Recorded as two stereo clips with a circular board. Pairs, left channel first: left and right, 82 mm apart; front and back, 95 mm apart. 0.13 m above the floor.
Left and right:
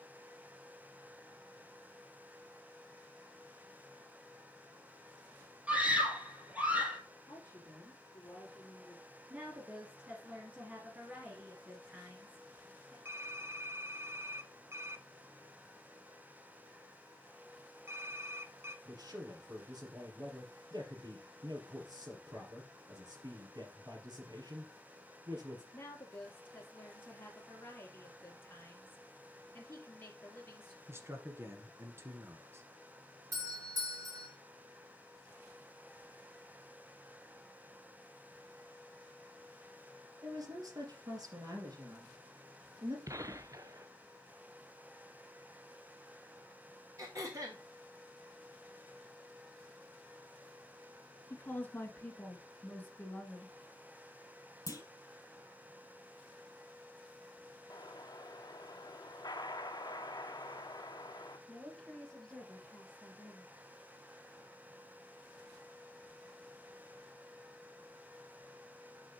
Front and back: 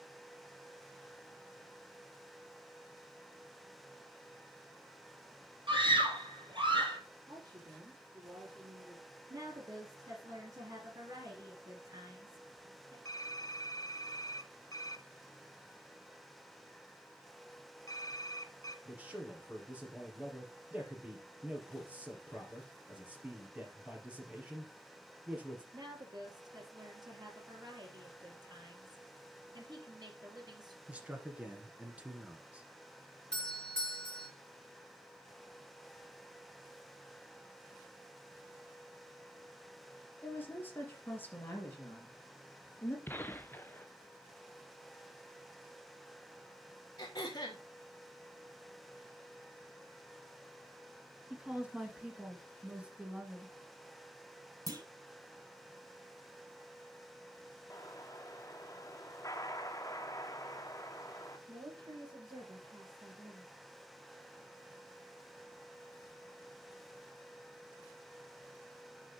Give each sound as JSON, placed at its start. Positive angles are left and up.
{"t": 5.7, "sound": "a scream", "azimuth_deg": -160, "distance_m": 2.5}
{"t": 7.3, "sound": "a woman speaking", "azimuth_deg": 145, "distance_m": 2.5}
{"t": 9.3, "sound": "a woman speaking", "azimuth_deg": -155, "distance_m": 1.9}
{"t": 13.1, "sound": "typing on a keyboard", "azimuth_deg": -40, "distance_m": 0.6}
{"t": 18.9, "sound": "a man speaking", "azimuth_deg": -105, "distance_m": 3.5}
{"t": 25.7, "sound": "a woman speaking", "azimuth_deg": 150, "distance_m": 3.0}
{"t": 30.9, "sound": "a man speaking", "azimuth_deg": -115, "distance_m": 1.6}
{"t": 33.3, "sound": "a doorbell", "azimuth_deg": -80, "distance_m": 3.0}
{"t": 40.2, "sound": "a woman speaking", "azimuth_deg": -65, "distance_m": 3.0}
{"t": 43.1, "sound": "a gunshot", "azimuth_deg": -60, "distance_m": 0.6}
{"t": 47.0, "sound": "throat clearing", "azimuth_deg": -45, "distance_m": 2.0}
{"t": 51.3, "sound": "a woman speaking", "azimuth_deg": 120, "distance_m": 1.3}
{"t": 54.7, "sound": "a clunk", "azimuth_deg": 135, "distance_m": 1.4}
{"t": 57.7, "sound": "an explosion", "azimuth_deg": 55, "distance_m": 0.8}
{"t": 61.5, "sound": "a woman speaking", "azimuth_deg": 170, "distance_m": 3.0}